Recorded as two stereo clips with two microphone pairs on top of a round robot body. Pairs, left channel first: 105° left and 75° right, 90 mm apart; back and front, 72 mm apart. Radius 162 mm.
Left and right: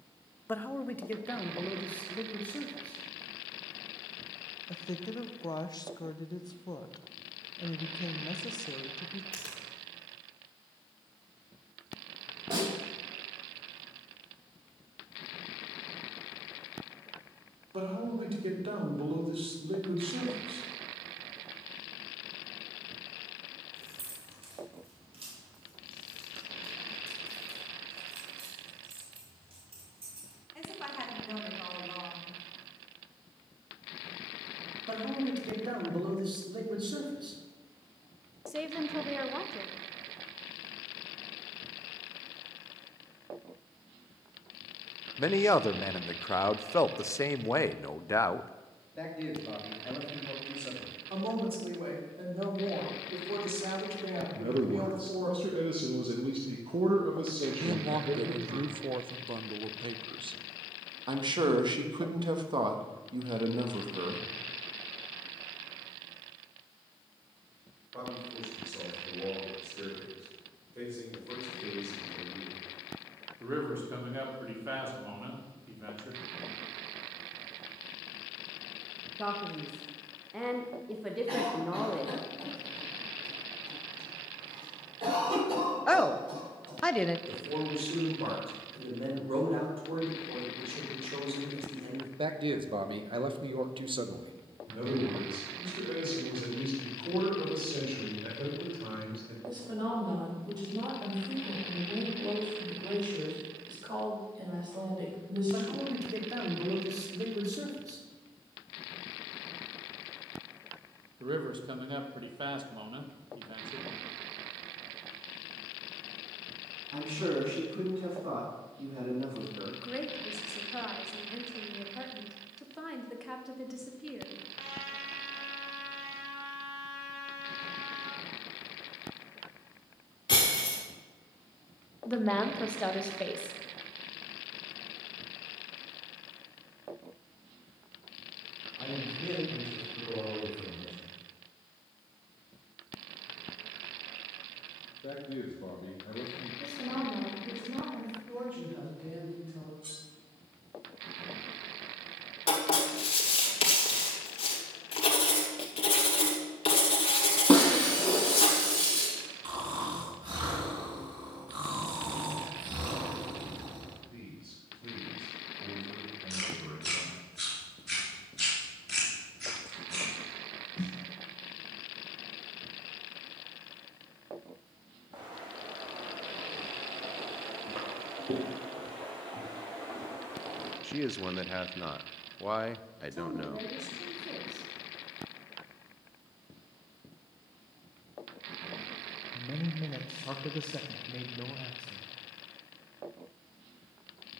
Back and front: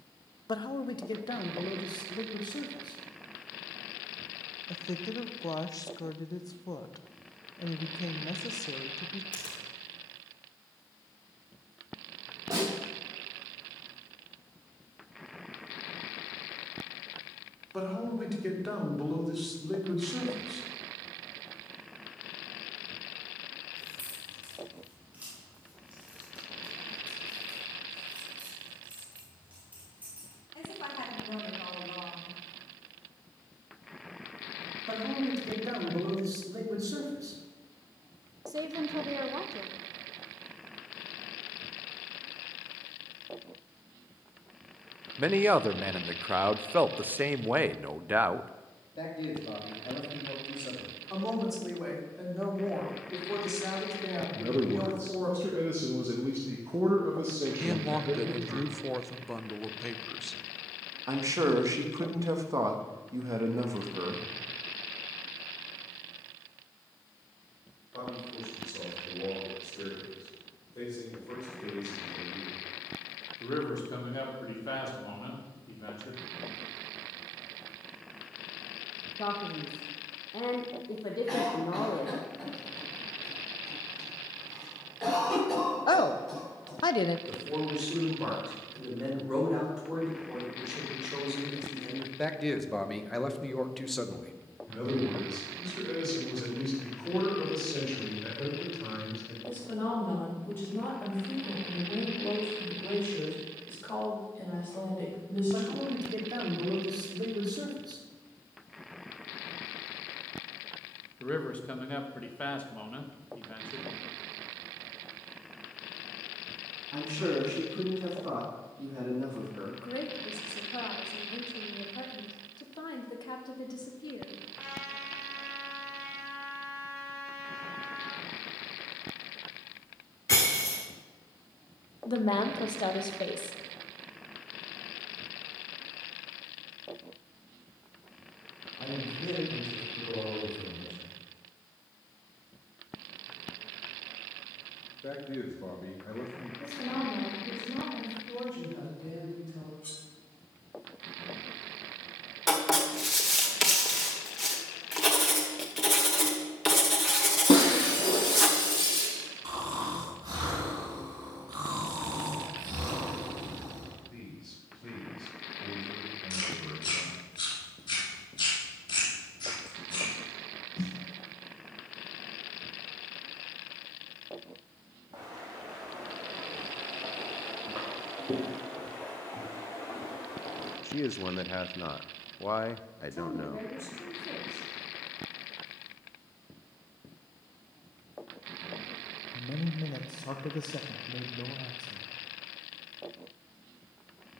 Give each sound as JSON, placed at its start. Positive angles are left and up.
{"t": 0.5, "sound": "a man speaking", "azimuth_deg": 175, "distance_m": 0.8}
{"t": 4.7, "sound": "a woman speaking", "azimuth_deg": 150, "distance_m": 0.8}
{"t": 9.3, "sound": "a finger snap", "azimuth_deg": 180, "distance_m": 2.5}
{"t": 12.5, "sound": "a snare drum", "azimuth_deg": -40, "distance_m": 6.0}
{"t": 17.7, "sound": "a man speaking", "azimuth_deg": -85, "distance_m": 2.5}
{"t": 23.8, "sound": "keys jangling", "azimuth_deg": -70, "distance_m": 3.5}
{"t": 30.6, "sound": "a woman speaking", "azimuth_deg": -165, "distance_m": 3.0}
{"t": 34.9, "sound": "a man speaking", "azimuth_deg": -40, "distance_m": 3.0}
{"t": 38.5, "sound": "a woman speaking", "azimuth_deg": 5, "distance_m": 1.0}
{"t": 45.2, "sound": "a man speaking", "azimuth_deg": 55, "distance_m": 0.7}
{"t": 49.0, "sound": "a man speaking", "azimuth_deg": -175, "distance_m": 2.5}
{"t": 51.1, "sound": "a woman speaking", "azimuth_deg": -85, "distance_m": 3.5}
{"t": 54.4, "sound": "a man speaking", "azimuth_deg": -55, "distance_m": 1.3}
{"t": 57.6, "sound": "a woman speaking", "azimuth_deg": -85, "distance_m": 0.8}
{"t": 61.1, "sound": "a man speaking", "azimuth_deg": -40, "distance_m": 1.5}
{"t": 67.9, "sound": "a man speaking", "azimuth_deg": -140, "distance_m": 4.5}
{"t": 73.4, "sound": "a man speaking", "azimuth_deg": -140, "distance_m": 3.5}
{"t": 79.2, "sound": "a man speaking", "azimuth_deg": -160, "distance_m": 1.4}
{"t": 81.3, "sound": "a cough", "azimuth_deg": -90, "distance_m": 5.5}
{"t": 85.9, "sound": "a woman speaking", "azimuth_deg": -175, "distance_m": 0.7}
{"t": 87.3, "sound": "a man speaking", "azimuth_deg": -80, "distance_m": 4.5}
{"t": 92.2, "sound": "a man speaking", "azimuth_deg": -90, "distance_m": 1.2}
{"t": 94.7, "sound": "a man speaking", "azimuth_deg": -95, "distance_m": 5.0}
{"t": 99.5, "sound": "a woman speaking", "azimuth_deg": -115, "distance_m": 6.5}
{"t": 105.5, "sound": "a man speaking", "azimuth_deg": -25, "distance_m": 3.5}
{"t": 111.2, "sound": "a man speaking", "azimuth_deg": -105, "distance_m": 1.4}
{"t": 116.9, "sound": "a man speaking", "azimuth_deg": -60, "distance_m": 7.5}
{"t": 119.8, "sound": "a woman speaking", "azimuth_deg": -160, "distance_m": 2.5}
{"t": 124.6, "sound": "a trumpet", "azimuth_deg": -65, "distance_m": 4.5}
{"t": 130.3, "sound": "breaking glass", "azimuth_deg": 140, "distance_m": 0.8}
{"t": 132.1, "sound": "a woman speaking", "azimuth_deg": -175, "distance_m": 1.3}
{"t": 138.8, "sound": "a man speaking", "azimuth_deg": 180, "distance_m": 3.0}
{"t": 145.0, "sound": "a man speaking", "azimuth_deg": 130, "distance_m": 1.6}
{"t": 146.6, "sound": "a woman speaking", "azimuth_deg": -115, "distance_m": 3.0}
{"t": 148.3, "sound": "a woman speaking", "azimuth_deg": -150, "distance_m": 5.5}
{"t": 149.8, "sound": "cutlery clinking", "azimuth_deg": -110, "distance_m": 5.0}
{"t": 152.5, "sound": "writing", "azimuth_deg": 90, "distance_m": 1.7}
{"t": 157.5, "sound": "breaking glass", "azimuth_deg": -175, "distance_m": 3.5}
{"t": 159.4, "sound": "snoring", "azimuth_deg": -40, "distance_m": 4.5}
{"t": 164.1, "sound": "a man speaking", "azimuth_deg": -95, "distance_m": 5.5}
{"t": 166.3, "sound": "chewing", "azimuth_deg": -170, "distance_m": 3.5}
{"t": 170.8, "sound": "a snare drum", "azimuth_deg": 170, "distance_m": 0.8}
{"t": 175.1, "sound": "footsteps", "azimuth_deg": -40, "distance_m": 4.5}
{"t": 180.8, "sound": "a man speaking", "azimuth_deg": -160, "distance_m": 0.6}
{"t": 183.1, "sound": "a woman speaking", "azimuth_deg": -125, "distance_m": 2.5}
{"t": 189.3, "sound": "a man speaking", "azimuth_deg": -175, "distance_m": 0.9}